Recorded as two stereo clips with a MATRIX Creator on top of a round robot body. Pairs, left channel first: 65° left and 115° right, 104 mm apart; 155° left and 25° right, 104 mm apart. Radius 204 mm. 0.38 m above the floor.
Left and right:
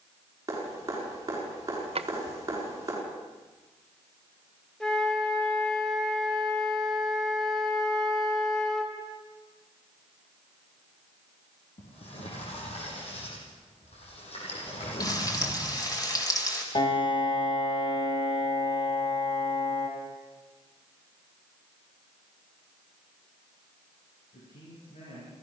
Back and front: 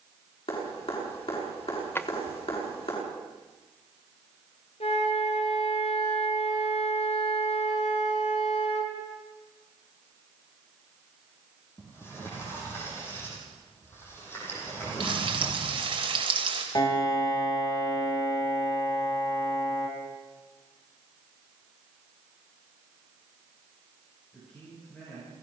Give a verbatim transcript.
The king's men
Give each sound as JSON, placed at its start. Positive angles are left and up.
{"t": 0.5, "sound": "dripping", "azimuth_deg": -175, "distance_m": 7.0}
{"t": 1.9, "sound": "a drawer", "azimuth_deg": -135, "distance_m": 1.1}
{"t": 4.8, "sound": "a flute", "azimuth_deg": 150, "distance_m": 3.0}
{"t": 11.8, "sound": "a sliding door", "azimuth_deg": 90, "distance_m": 5.0}
{"t": 15.0, "sound": "frying", "azimuth_deg": 15, "distance_m": 3.5}
{"t": 16.8, "sound": "a piano", "azimuth_deg": 105, "distance_m": 3.5}
{"t": 24.3, "sound": "a man speaking", "azimuth_deg": 75, "distance_m": 8.0}